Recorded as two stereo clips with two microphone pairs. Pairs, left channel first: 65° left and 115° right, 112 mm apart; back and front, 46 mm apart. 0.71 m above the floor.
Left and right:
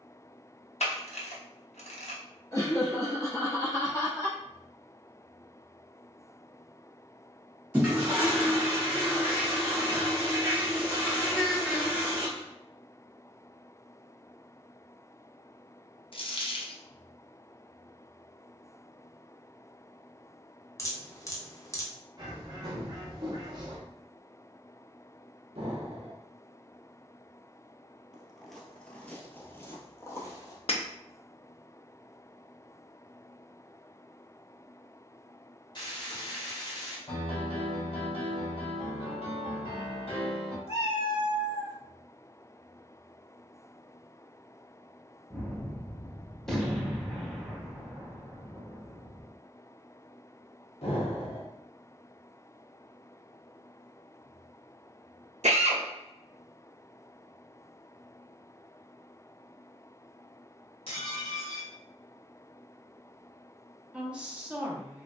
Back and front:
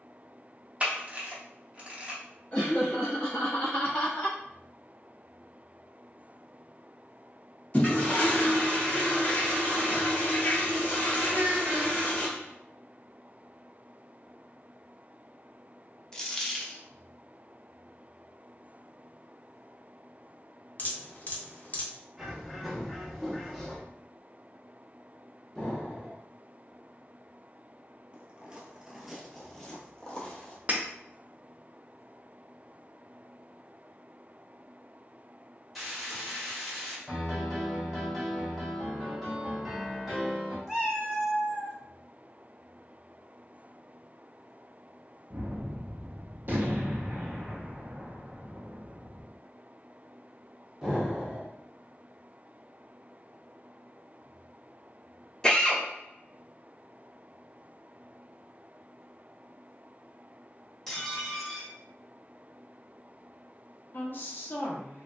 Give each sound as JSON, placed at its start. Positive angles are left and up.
{"t": 0.8, "sound": "a camera shutter", "azimuth_deg": 60, "distance_m": 0.7}
{"t": 2.5, "sound": "laughter", "azimuth_deg": 120, "distance_m": 1.4}
{"t": 7.7, "sound": "a toilet flushing", "azimuth_deg": -175, "distance_m": 1.2}
{"t": 11.3, "sound": "a child speaking", "azimuth_deg": -20, "distance_m": 0.6}
{"t": 16.1, "sound": "a dropped coin", "azimuth_deg": 105, "distance_m": 0.5}
{"t": 20.8, "sound": "dripping", "azimuth_deg": 130, "distance_m": 0.7}
{"t": 22.2, "sound": "a bird", "azimuth_deg": -85, "distance_m": 0.8}
{"t": 25.6, "sound": "an explosion", "azimuth_deg": -105, "distance_m": 0.8}
{"t": 28.1, "sound": "footsteps", "azimuth_deg": -30, "distance_m": 0.8}
{"t": 30.7, "sound": "breaking glass", "azimuth_deg": 45, "distance_m": 0.5}
{"t": 35.8, "sound": "frying", "azimuth_deg": 90, "distance_m": 1.4}
{"t": 37.1, "sound": "a piano", "azimuth_deg": 90, "distance_m": 1.5}
{"t": 40.7, "sound": "a cat meowing", "azimuth_deg": 90, "distance_m": 1.2}
{"t": 45.3, "sound": "a gunshot", "azimuth_deg": -20, "distance_m": 0.8}
{"t": 50.8, "sound": "an explosion", "azimuth_deg": 80, "distance_m": 1.2}
{"t": 55.4, "sound": "a drill", "azimuth_deg": -105, "distance_m": 0.8}
{"t": 60.9, "sound": "dishes clattering", "azimuth_deg": 100, "distance_m": 1.2}
{"t": 63.9, "sound": "a woman speaking", "azimuth_deg": 170, "distance_m": 0.7}